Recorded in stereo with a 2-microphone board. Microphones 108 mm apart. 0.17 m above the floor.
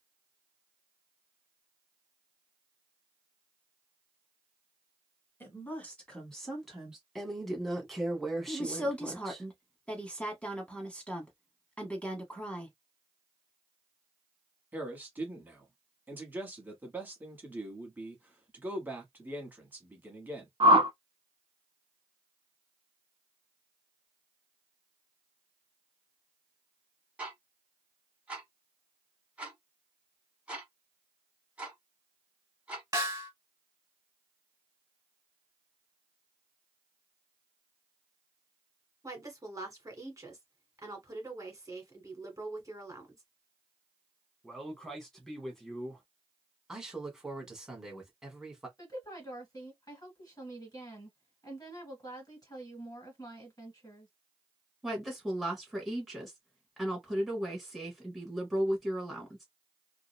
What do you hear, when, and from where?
5.4 s a woman speaking: 20° left (ahead or behind), 1.4 m; by 7.0 s 10° right (ahead or behind), 1.3 m
7.2 s a woman speaking: centre (ahead or behind), 1.0 m
8.5 s a woman speaking: 10° left (ahead or behind), 1.0 m
14.7 s a man speaking: 20° right (ahead or behind), 1.1 m
20.6 s a whoosh: 55° right (ahead or behind), 0.7 m
27.2 s ticking: 15° right (ahead or behind), 1.4 m
32.9 s a snare drum: 30° right (ahead or behind), 1.4 m
39.0 s a woman speaking: 30° right (ahead or behind), 1.3 m
44.4 s a man speaking: 5° left (ahead or behind), 1.0 m
46.7 s a man speaking: 5° right (ahead or behind), 1.2 m
48.8 s a woman speaking: 35° left (ahead or behind), 1.9 m
54.8 s a woman speaking: centre (ahead or behind), 1.3 m